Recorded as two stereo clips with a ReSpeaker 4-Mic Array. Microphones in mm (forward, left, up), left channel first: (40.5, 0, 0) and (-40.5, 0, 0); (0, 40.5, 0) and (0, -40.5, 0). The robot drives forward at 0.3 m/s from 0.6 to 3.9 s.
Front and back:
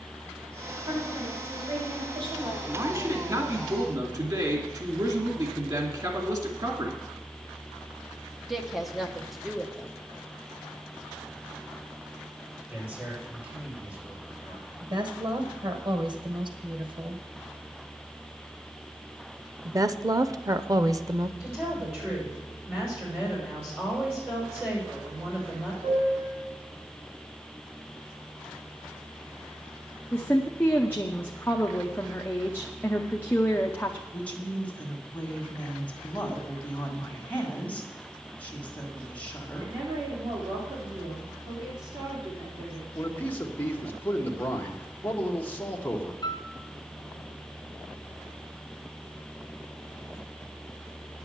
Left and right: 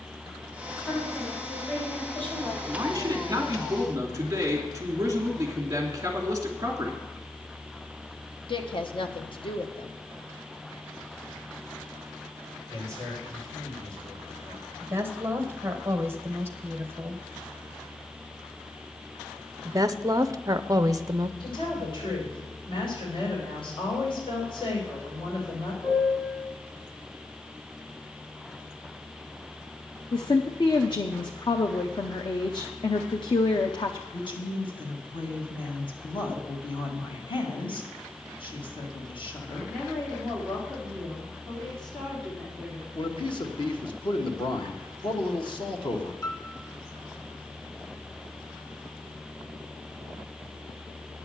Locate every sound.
0.9 s a woman speaking: 155° left, 5 m; by 2.6 s 160° left, 5.5 m
2.7 s a man speaking: 140° right, 2.5 m; by 7.0 s 145° right, 2.5 m
8.5 s a woman speaking: 90° left, 1.1 m
12.7 s a man speaking: 110° left, 7 m
14.8 s a woman speaking: 150° right, 1.4 m
19.6 s a woman speaking: 135° right, 0.6 m
21.4 s a woman speaking: 115° left, 6 m
25.8 s a piano: straight behind, 3.5 m
30.1 s a woman speaking: 70° left, 0.7 m
34.1 s a woman speaking: 75° left, 2.5 m
39.6 s a woman speaking: 170° left, 3.5 m
43.0 s a man speaking: 70° left, 1.5 m
46.2 s a piano: 40° left, 0.9 m